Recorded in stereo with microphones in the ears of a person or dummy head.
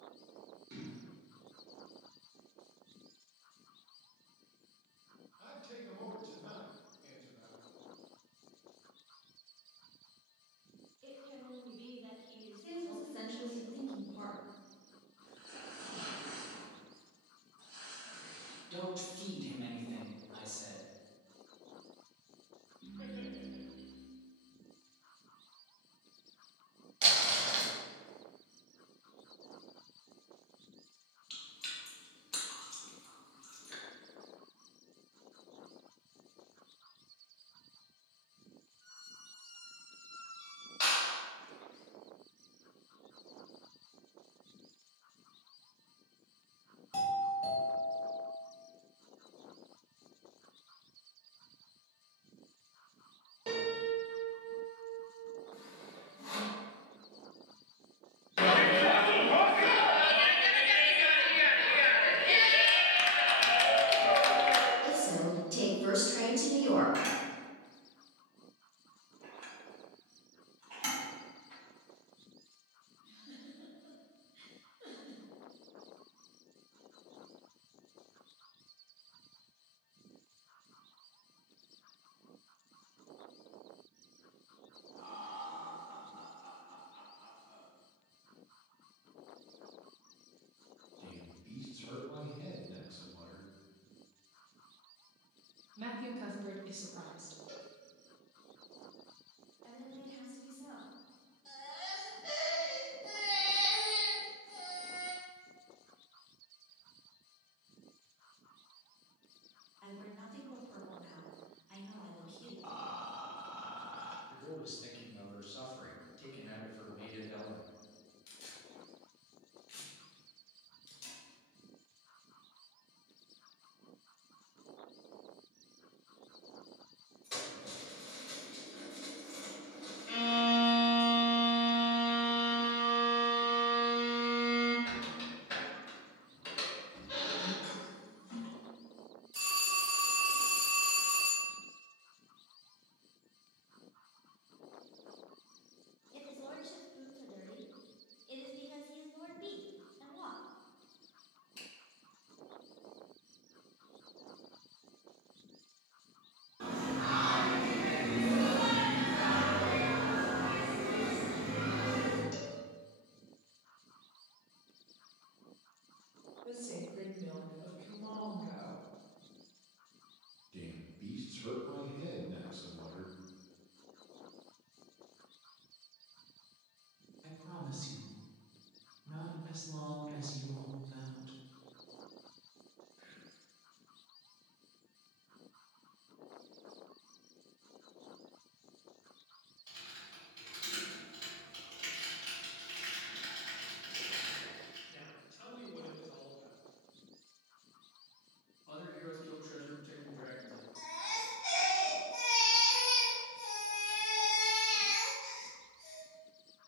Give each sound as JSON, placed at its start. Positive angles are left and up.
{"t": 0.7, "sound": "an explosion", "side_deg": -60, "distance_m": 1.3}
{"t": 5.4, "sound": "a man speaking", "side_deg": -40, "distance_m": 1.4}
{"t": 11.0, "sound": "a woman speaking", "side_deg": -20, "distance_m": 0.8}
{"t": 12.6, "sound": "a woman speaking", "side_deg": 35, "distance_m": 0.7}
{"t": 15.2, "sound": "tearing paper", "side_deg": -45, "distance_m": 1.8}
{"t": 18.7, "sound": "a man speaking", "side_deg": -60, "distance_m": 1.5}
{"t": 22.8, "sound": "laughter", "side_deg": -15, "distance_m": 0.6}
{"t": 27.0, "sound": "crumpling", "side_deg": -30, "distance_m": 0.6}
{"t": 31.3, "sound": "chewing", "side_deg": 10, "distance_m": 1.0}
{"t": 38.8, "sound": "a squeak", "side_deg": 30, "distance_m": 1.9}
{"t": 40.8, "sound": "a clap", "side_deg": 25, "distance_m": 1.7}
{"t": 46.9, "sound": "a doorbell", "side_deg": 15, "distance_m": 1.6}
{"t": 53.5, "sound": "a piano", "side_deg": -30, "distance_m": 0.7}
{"t": 55.5, "sound": "sawing", "side_deg": 75, "distance_m": 0.7}
{"t": 58.4, "sound": "a shout", "side_deg": 45, "distance_m": 0.5}
{"t": 64.8, "sound": "a woman speaking", "side_deg": -65, "distance_m": 1.4}
{"t": 66.9, "sound": "a camera shutter", "side_deg": -40, "distance_m": 1.3}
{"t": 71.5, "sound": "a drawer", "side_deg": 10, "distance_m": 1.8}
{"t": 73.0, "sound": "a giggle", "side_deg": -60, "distance_m": 1.1}
{"t": 85.0, "sound": "laughter", "side_deg": -10, "distance_m": 1.8}
{"t": 91.0, "sound": "a man speaking", "side_deg": -15, "distance_m": 1.4}
{"t": 95.8, "sound": "a woman speaking", "side_deg": -35, "distance_m": 0.7}
{"t": 97.5, "sound": "a cowbell", "side_deg": -40, "distance_m": 1.7}
{"t": 99.6, "sound": "a woman speaking", "side_deg": 15, "distance_m": 1.7}
{"t": 101.5, "sound": "a baby crying", "side_deg": 0, "distance_m": 1.7}
{"t": 109.8, "sound": "a woman speaking", "side_deg": 0, "distance_m": 1.4}
{"t": 112.6, "sound": "a rattle", "side_deg": -5, "distance_m": 0.9}
{"t": 114.3, "sound": "a man speaking", "side_deg": 40, "distance_m": 1.5}
{"t": 118.3, "sound": "tearing paper", "side_deg": 65, "distance_m": 0.9}
{"t": 127.2, "sound": "keys jangling", "side_deg": 5, "distance_m": 1.6}
{"t": 130.1, "sound": "a violin", "side_deg": 50, "distance_m": 0.8}
{"t": 134.8, "sound": "a squeak", "side_deg": 20, "distance_m": 1.4}
{"t": 137.6, "sound": "a toilet flushing", "side_deg": 55, "distance_m": 0.6}
{"t": 139.3, "sound": "a phone ringing", "side_deg": -15, "distance_m": 1.8}
{"t": 146.1, "sound": "a woman speaking", "side_deg": 30, "distance_m": 0.7}
{"t": 151.6, "sound": "a finger snap", "side_deg": 35, "distance_m": 1.2}
{"t": 156.6, "sound": "singing", "side_deg": -90, "distance_m": 1.2}
{"t": 162.3, "sound": "a cowbell", "side_deg": 75, "distance_m": 1.0}
{"t": 166.4, "sound": "a woman speaking", "side_deg": -65, "distance_m": 1.3}
{"t": 170.5, "sound": "a man speaking", "side_deg": -85, "distance_m": 1.3}
{"t": 177.2, "sound": "a woman speaking", "side_deg": -25, "distance_m": 0.6}
{"t": 183.0, "sound": "whispering", "side_deg": -30, "distance_m": 1.9}
{"t": 189.7, "sound": "typing on a keyboard", "side_deg": -20, "distance_m": 1.9}
{"t": 194.9, "sound": "a woman speaking", "side_deg": 40, "distance_m": 1.1}
{"t": 198.7, "sound": "a man speaking", "side_deg": 50, "distance_m": 1.2}
{"t": 200.8, "sound": "a baby crying", "side_deg": 45, "distance_m": 1.1}